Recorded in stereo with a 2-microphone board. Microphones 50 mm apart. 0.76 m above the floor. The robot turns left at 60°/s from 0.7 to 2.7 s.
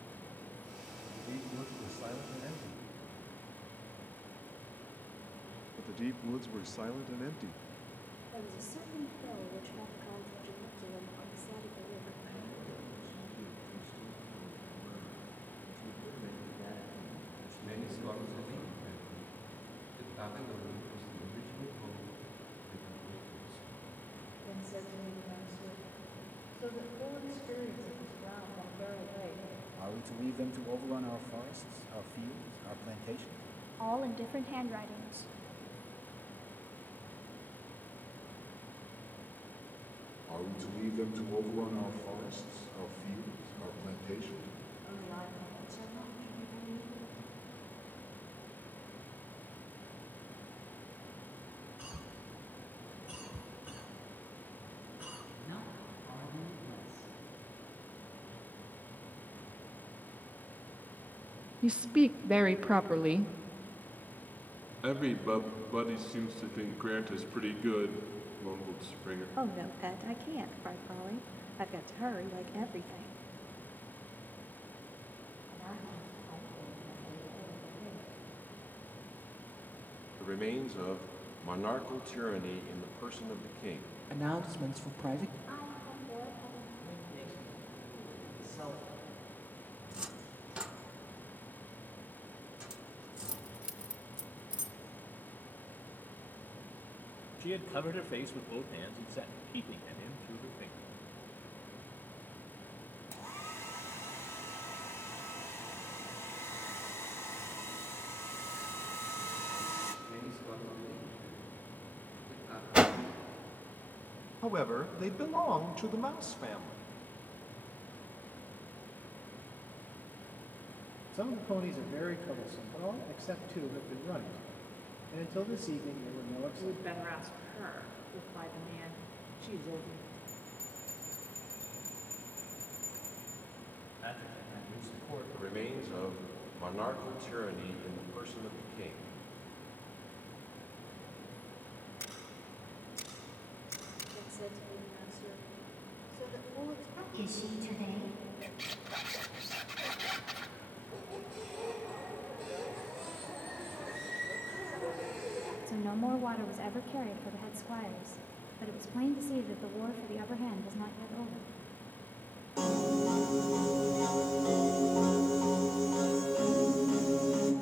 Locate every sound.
1.1 s a man speaking: 60° right, 2.5 m; by 2.8 s 160° right, 2.5 m
5.8 s a man speaking: 5° left (ahead or behind), 0.5 m
8.3 s a woman speaking: 50° left (ahead or behind), 2.5 m
12.2 s a man speaking: 65° left (ahead or behind), 8.5 m
17.6 s a man speaking: 15° right (ahead or behind), 4 m
24.5 s a woman speaking: 75° left (ahead or behind), 3 m
29.8 s a man speaking: 50° right (ahead or behind), 0.9 m
33.8 s a woman speaking: 40° right (ahead or behind), 0.6 m
40.3 s a man speaking: 35° left (ahead or behind), 3 m
44.8 s a woman speaking: 75° left (ahead or behind), 6 m
51.8 s a cough: 25° right (ahead or behind), 3 m
55.4 s a man speaking: 85° left, 7 m
61.6 s a woman speaking: 25° right (ahead or behind), 0.5 m
64.8 s a man speaking: 15° right (ahead or behind), 1.7 m
69.4 s a woman speaking: 45° right (ahead or behind), 0.8 m
75.5 s a woman speaking: 20° left (ahead or behind), 4.5 m
80.2 s a man speaking: 25° left (ahead or behind), 1.0 m
84.1 s a woman speaking: 15° right (ahead or behind), 0.8 m
85.5 s a woman speaking: 20° left (ahead or behind), 2.5 m
86.8 s a man speaking: 25° left (ahead or behind), 7.5 m
89.9 s a cupboard door: 20° right (ahead or behind), 1.0 m
93.3 s keys jangling: 15° right (ahead or behind), 1.3 m
97.4 s a man speaking: 50° left (ahead or behind), 0.8 m
103.1 s a hair dryer: 65° left (ahead or behind), 1.3 m
110.0 s a man speaking: 10° left (ahead or behind), 8.5 m
112.7 s a whoosh: 25° right (ahead or behind), 0.6 m
114.4 s a man speaking: 25° left (ahead or behind), 1.2 m
121.1 s a man speaking: 50° left (ahead or behind), 1.2 m
126.6 s a woman speaking: 35° right (ahead or behind), 2 m
130.3 s a bell: 85° left, 6.5 m
134.0 s a man speaking: 65° left (ahead or behind), 4 m
135.3 s a man speaking: 25° left (ahead or behind), 3 m
142.0 s scissors: 70° left (ahead or behind), 6 m
144.1 s a woman speaking: 60° left (ahead or behind), 2.5 m
147.0 s a woman speaking: 60° left (ahead or behind), 6 m
148.4 s a squeak: centre (ahead or behind), 1.1 m
150.8 s a squeak: 5° right (ahead or behind), 5.5 m
155.7 s a woman speaking: 40° left (ahead or behind), 1.2 m
162.6 s a piano: 15° right (ahead or behind), 2.5 m